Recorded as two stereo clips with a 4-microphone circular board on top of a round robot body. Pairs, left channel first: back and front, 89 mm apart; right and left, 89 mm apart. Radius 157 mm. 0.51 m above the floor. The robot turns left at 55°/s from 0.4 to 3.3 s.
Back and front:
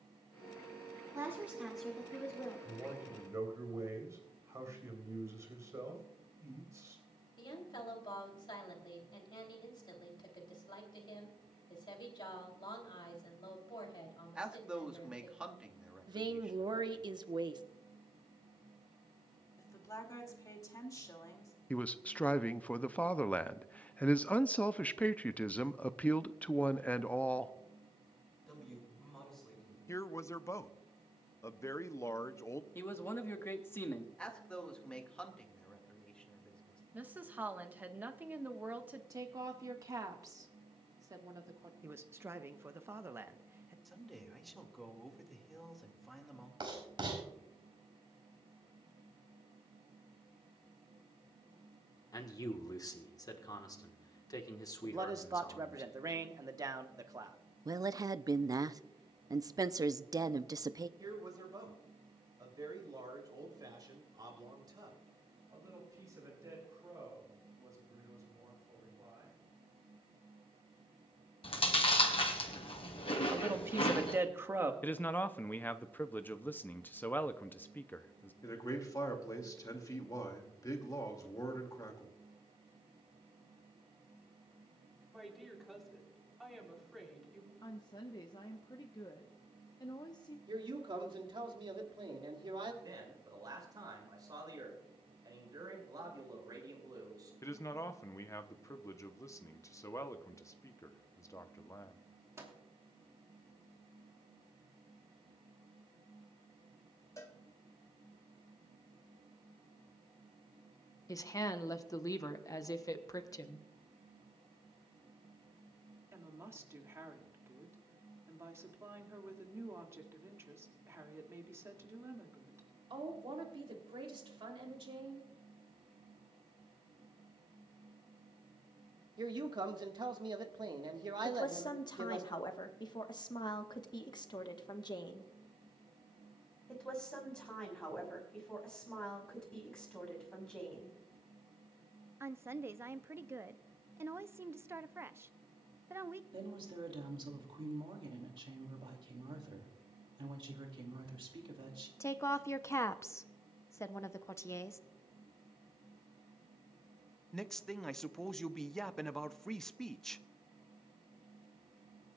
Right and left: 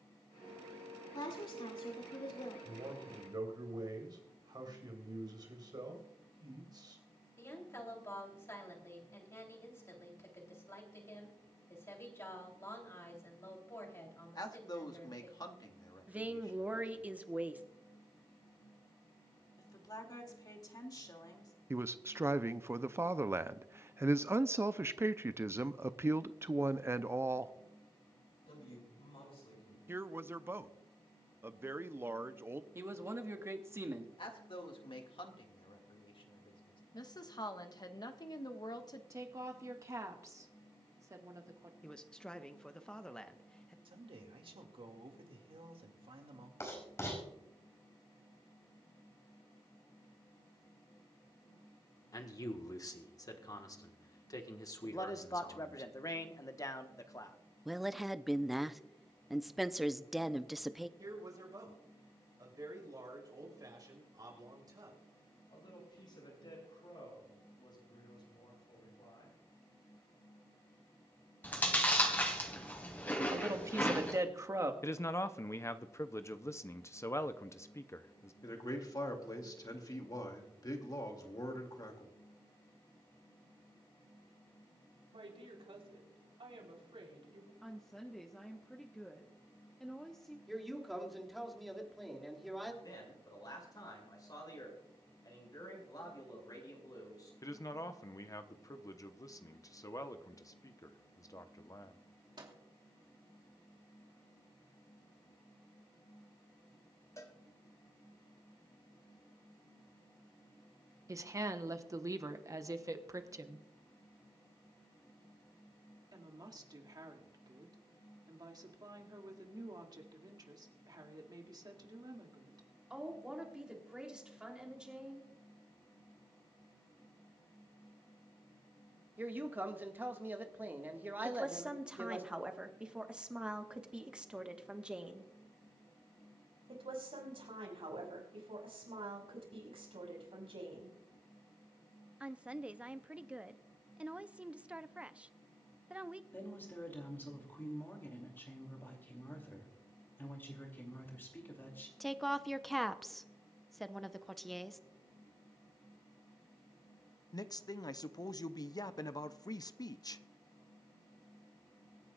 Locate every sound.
1.1 s a woman speaking: 50° right, 2.5 m; by 2.5 s 130° right, 2.5 m
2.6 s a man speaking: 90° left, 4 m; by 7.0 s 50° left, 4 m
7.4 s a woman speaking: 150° right, 3 m
14.3 s a man speaking: 75° right, 1.6 m
16.1 s a woman speaking: 20° left, 1.2 m
19.6 s a woman speaking: 135° right, 2.5 m
21.7 s a man speaking: 120° left, 0.7 m
28.5 s a man speaking: 95° right, 6.5 m
29.9 s a man speaking: 140° left, 0.8 m
32.8 s a man speaking: 130° left, 1.5 m
34.2 s a man speaking: 105° right, 2.0 m
36.9 s a woman speaking: 65° right, 1.3 m
39.1 s a woman speaking: 40° left, 1.6 m
41.8 s a man speaking: 20° right, 1.1 m
43.9 s a man speaking: 90° left, 2 m
46.6 s writing: 30° right, 4.5 m
52.1 s a man speaking: 140° right, 1.5 m
54.8 s a man speaking: 45° right, 1.3 m
57.6 s a woman speaking: straight ahead, 0.7 m
61.0 s a man speaking: 45° left, 5.5 m
65.5 s a man speaking: 55° right, 7.5 m
71.4 s chewing: 165° right, 1.5 m
73.3 s a man speaking: 50° left, 1.5 m
74.8 s a man speaking: 125° right, 0.8 m
78.4 s a man speaking: 135° right, 2.5 m
85.1 s a woman speaking: 90° left, 4 m
87.6 s a woman speaking: 175° right, 1.2 m
90.5 s a man speaking: straight ahead, 2 m
92.8 s a man speaking: 45° right, 5 m
97.4 s a man speaking: 135° right, 1.0 m
102.4 s a microwave: 55° left, 2.5 m
107.2 s a cowbell: 135° right, 1.7 m
111.1 s a woman speaking: 135° left, 1.2 m
116.1 s a woman speaking: 55° left, 2 m
122.9 s a woman speaking: 10° left, 3 m
129.2 s a man speaking: 25° left, 1.6 m
131.2 s a woman speaking: 165° left, 1.4 m
136.7 s a woman speaking: 100° left, 6 m
142.2 s a woman speaking: 25° left, 0.7 m
146.3 s a woman speaking: 25° right, 2.5 m
152.0 s a woman speaking: straight behind, 0.9 m
157.3 s a man speaking: 100° right, 0.7 m